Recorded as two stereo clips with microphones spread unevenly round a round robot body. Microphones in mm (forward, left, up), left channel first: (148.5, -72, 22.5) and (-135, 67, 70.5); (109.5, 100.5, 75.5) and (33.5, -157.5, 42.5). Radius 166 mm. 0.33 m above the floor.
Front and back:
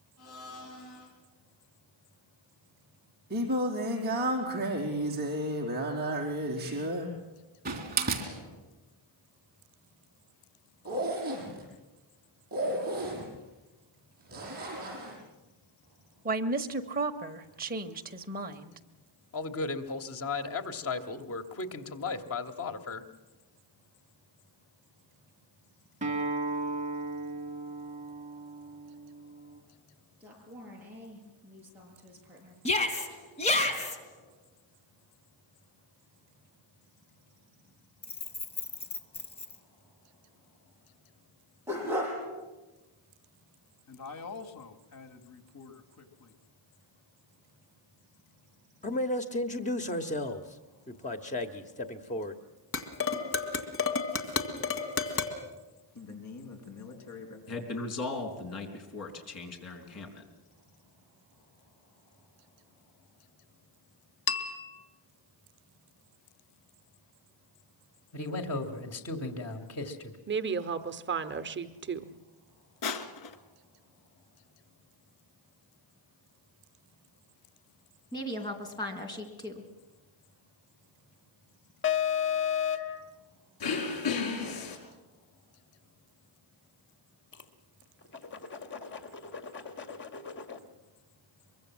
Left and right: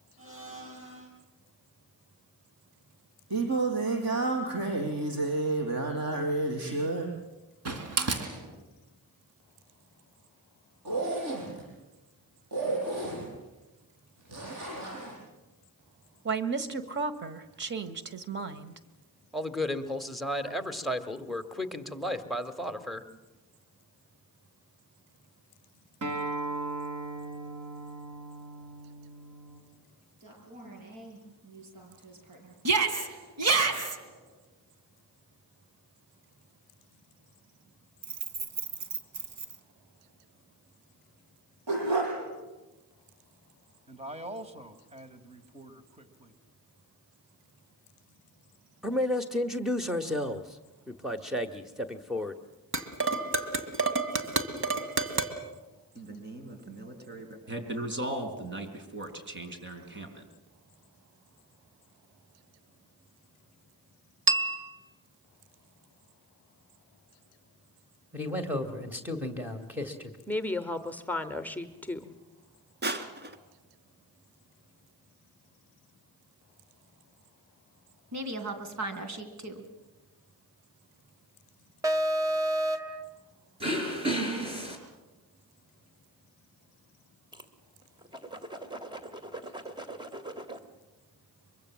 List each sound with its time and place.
0.2 s a blender: 65° right, 7 m
3.3 s singing: 145° right, 3.5 m
7.7 s a door slam: 140° right, 3 m
10.8 s a zipper: 145° right, 7 m
16.2 s a woman speaking: 140° right, 1.5 m
19.3 s a man speaking: 20° right, 1.7 m
26.0 s a guitar: 135° right, 3 m
30.2 s a woman speaking: 120° right, 7.5 m
32.6 s a shout: 90° right, 3.5 m
38.0 s keys jangling: 95° right, 2.5 m
41.7 s a dog barking: 120° right, 5.5 m
43.9 s a man speaking: 45° right, 2.5 m
48.8 s a man speaking: 30° right, 1.4 m
52.7 s dishes clattering: 70° right, 2 m
56.0 s a man speaking: 55° right, 5 m
57.5 s a man speaking: 65° right, 4 m
64.3 s a bell: 75° right, 2.5 m
68.1 s a man speaking: 30° right, 2 m
70.3 s a woman speaking: 165° left, 1.0 m
72.8 s crushing: 55° right, 1.8 m
78.1 s a woman speaking: 100° right, 3.5 m
81.8 s an alarm: 40° right, 1.6 m
83.6 s throat clearing: 40° right, 6 m
87.3 s a whoosh: 45° right, 2 m